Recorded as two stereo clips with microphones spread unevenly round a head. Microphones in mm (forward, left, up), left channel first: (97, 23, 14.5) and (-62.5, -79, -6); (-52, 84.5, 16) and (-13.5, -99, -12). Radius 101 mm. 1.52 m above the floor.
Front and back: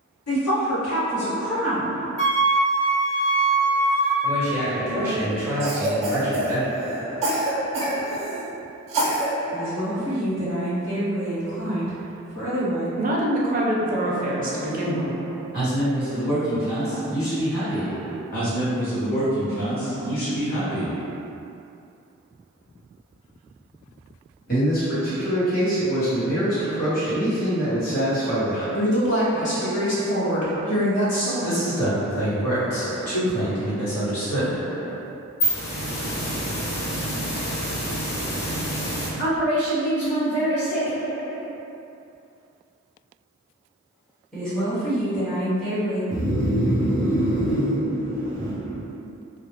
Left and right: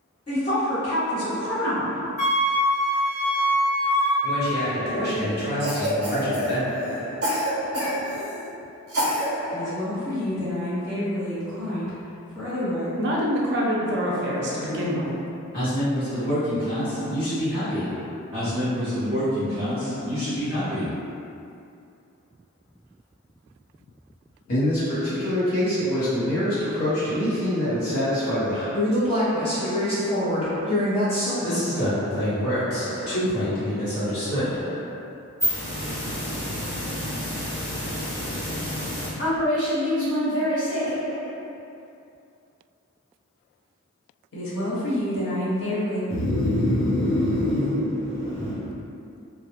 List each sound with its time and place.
0.3 s a woman speaking: 35° left, 1.0 m; by 2.0 s 140° left, 0.9 m
2.2 s a flute: 150° left, 1.6 m
4.2 s a man speaking: 130° left, 1.0 m
5.6 s a cough: 95° right, 0.5 m
9.5 s a woman speaking: 50° left, 1.3 m
13.0 s a woman speaking: 100° right, 0.5 m
15.5 s a man speaking: 60° left, 1.5 m
18.3 s a man speaking: 10° right, 0.6 m
24.5 s a man speaking: 80° left, 1.2 m
28.8 s a woman speaking: 45° left, 0.7 m
31.4 s a man speaking: 55° left, 1.1 m
35.4 s a hiss: 5° right, 0.7 m
39.2 s a woman speaking: 70° left, 1.2 m
44.3 s a woman speaking: 120° left, 1.0 m
46.1 s snoring: 100° left, 0.7 m